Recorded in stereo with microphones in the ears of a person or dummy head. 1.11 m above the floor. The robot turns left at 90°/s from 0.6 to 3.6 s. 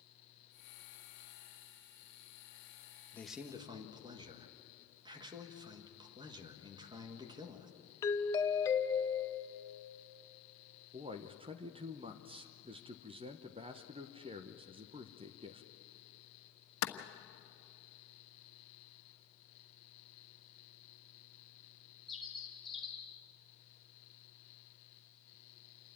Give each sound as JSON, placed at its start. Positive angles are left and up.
{"t": 3.1, "sound": "a man speaking", "azimuth_deg": 20, "distance_m": 1.6}
{"t": 8.0, "sound": "a doorbell", "side_deg": 15, "distance_m": 0.9}
{"t": 10.9, "sound": "a man speaking", "side_deg": -30, "distance_m": 0.8}
{"t": 16.8, "sound": "a clap", "side_deg": 75, "distance_m": 1.4}
{"t": 22.1, "sound": "a bird", "side_deg": -5, "distance_m": 1.2}